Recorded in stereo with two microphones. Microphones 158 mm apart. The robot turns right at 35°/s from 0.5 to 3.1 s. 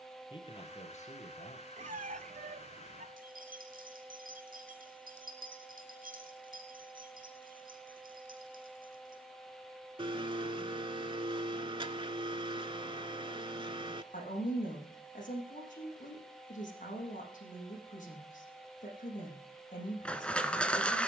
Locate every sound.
0.3 s a man speaking: 35° left, 2.5 m; by 1.7 s 80° left, 2.5 m
1.8 s a squeak: 120° right, 0.5 m; by 3.1 s 75° right, 0.5 m
3.2 s keys jangling: 65° right (ahead or behind), 3 m
10.0 s a blender: 35° right (ahead or behind), 0.8 m
14.1 s a woman speaking: 55° left (ahead or behind), 6.5 m
20.1 s crushing: 10° left (ahead or behind), 1.0 m